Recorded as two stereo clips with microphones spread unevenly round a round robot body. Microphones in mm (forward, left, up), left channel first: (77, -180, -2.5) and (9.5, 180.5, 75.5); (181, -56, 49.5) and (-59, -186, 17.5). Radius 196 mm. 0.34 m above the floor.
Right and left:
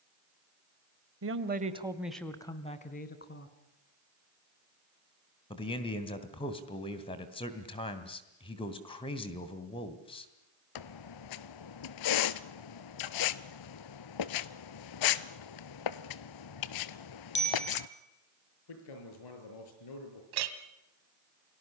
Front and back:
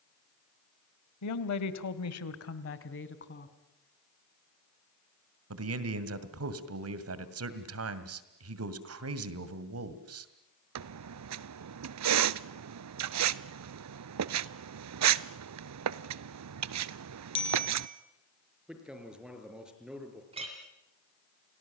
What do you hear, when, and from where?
1.2 s a woman speaking: 45° left, 1.8 m; by 3.5 s 25° right, 3.5 m
5.5 s a man speaking: 145° right, 1.9 m
10.8 s a squeak: 125° right, 0.6 m
17.4 s a bicycle bell: 20° right, 8 m
18.7 s a man speaking: 65° right, 6 m
20.3 s a clink: 135° left, 1.5 m